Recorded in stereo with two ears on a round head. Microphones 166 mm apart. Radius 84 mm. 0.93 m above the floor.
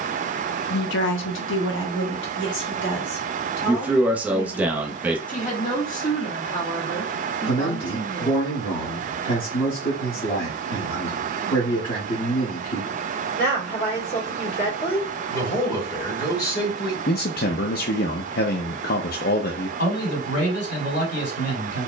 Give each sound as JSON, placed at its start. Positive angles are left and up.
{"t": 0.7, "sound": "a woman speaking", "side_deg": 55, "distance_m": 0.6}
{"t": 3.7, "sound": "a man speaking", "side_deg": -10, "distance_m": 0.9}
{"t": 5.3, "sound": "a woman speaking", "side_deg": 45, "distance_m": 1.8}
{"t": 7.4, "sound": "a man speaking", "side_deg": 50, "distance_m": 1.6}
{"t": 13.4, "sound": "a woman speaking", "side_deg": 55, "distance_m": 2.5}
{"t": 15.3, "sound": "a man speaking", "side_deg": 70, "distance_m": 2.5}
{"t": 17.1, "sound": "a man speaking", "side_deg": 50, "distance_m": 0.5}
{"t": 19.8, "sound": "a man speaking", "side_deg": 65, "distance_m": 3.0}